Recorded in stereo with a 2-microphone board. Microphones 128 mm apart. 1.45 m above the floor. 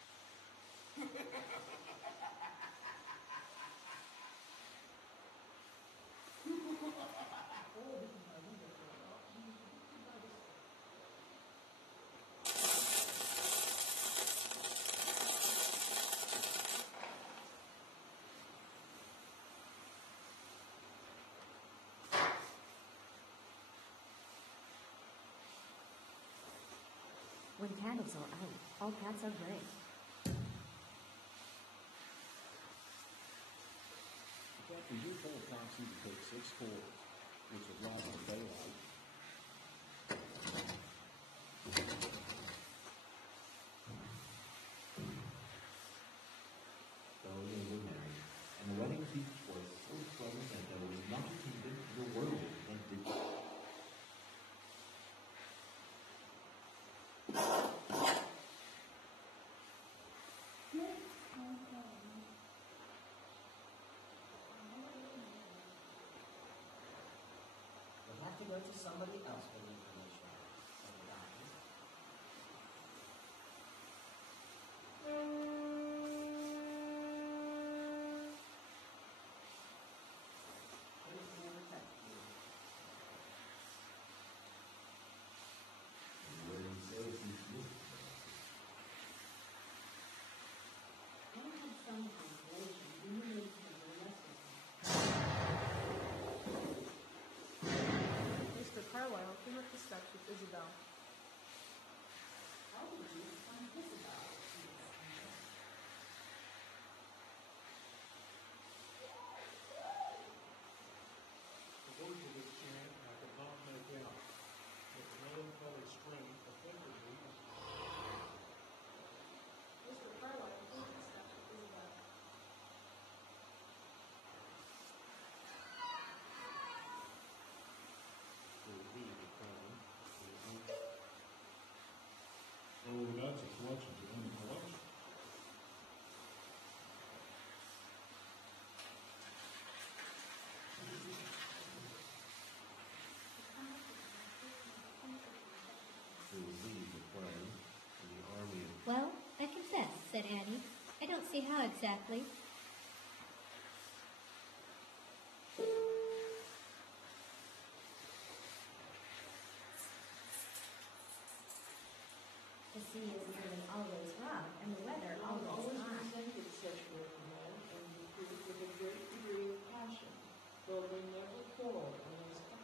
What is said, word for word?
When candles are out, all cats are gray. Captain, you told Foxy to take six fours, which is lots of daylight. Dolly were married, and the wedding feast was so sudden that there was not a kingdom in the world that did it. We'll have to go to somebody else for the information. Mister Carlyle came up the steps with Isabel. How did you find Isabel? The voice of this chant I could not make out, but the melancholy strain affected me. Mister Carlyle came up the steps with Isabel. Oh, that's a collection to end the collection. To leave the crown in the army of... Well, I confess, said Annie. I don't see how exactly. The sea is nearly always rough, and the weather always hot. Always presented such work to men and with a great degree of passion, though they never quarreled when it was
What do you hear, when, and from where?
1.0 s laughter: 55° left (ahead or behind), 0.9 m; by 7.6 s 40° left (ahead or behind), 5.5 m
7.7 s a man speaking: 25° left (ahead or behind), 2 m
12.4 s frying: 45° right (ahead or behind), 0.9 m
16.9 s crushing: 10° left (ahead or behind), 2 m
22.1 s a clap: 60° left (ahead or behind), 3 m
27.6 s a woman speaking: 20° right (ahead or behind), 0.7 m
30.2 s a thud: 40° right (ahead or behind), 2.5 m
34.6 s a man speaking: 55° left (ahead or behind), 0.6 m
37.8 s a rattle: 35° left (ahead or behind), 0.7 m
43.9 s a thud: 5° left (ahead or behind), 3 m
47.2 s a man speaking: 85° right, 1.8 m
53.1 s a clap: 50° left (ahead or behind), 1.9 m
57.3 s writing: 60° right (ahead or behind), 1.6 m
60.7 s a child speaking: 25° right (ahead or behind), 0.8 m
64.5 s a woman speaking: 65° left (ahead or behind), 4 m
68.1 s a man speaking: 50° left (ahead or behind), 2.5 m
75.0 s a flute: 65° left (ahead or behind), 1.3 m
81.0 s a man speaking: 25° left (ahead or behind), 1.7 m
86.2 s a man speaking: 65° right (ahead or behind), 2 m
91.3 s a woman speaking: 50° left (ahead or behind), 4 m
94.8 s an explosion: 30° right (ahead or behind), 6 m
98.5 s a woman speaking: 25° left (ahead or behind), 0.9 m
102.7 s a woman speaking: 60° left (ahead or behind), 3 m
109.0 s a bird: 40° left (ahead or behind), 3 m
111.9 s a man speaking: 80° left, 1.6 m
117.5 s snoring: 45° right (ahead or behind), 4.5 m
119.8 s a woman speaking: 45° left (ahead or behind), 3.5 m
125.4 s a squeak: 40° right (ahead or behind), 5 m
128.7 s a man speaking: 70° left (ahead or behind), 0.9 m
130.7 s a cowbell: 20° right (ahead or behind), 1.6 m
132.8 s a man speaking: 85° left, 4 m
138.8 s crumpling: 25° right (ahead or behind), 4.5 m
140.8 s dripping: 35° right (ahead or behind), 2.5 m
143.4 s a woman speaking: 65° left (ahead or behind), 1.9 m
146.3 s a man speaking: 25° right (ahead or behind), 1.2 m
148.9 s a woman speaking: 70° right (ahead or behind), 0.6 m
155.6 s a piano: 25° left (ahead or behind), 0.9 m
159.7 s keys jangling: 50° right (ahead or behind), 2.5 m
162.7 s a woman speaking: centre (ahead or behind), 2.5 m
165.2 s a woman speaking: 60° left (ahead or behind), 3 m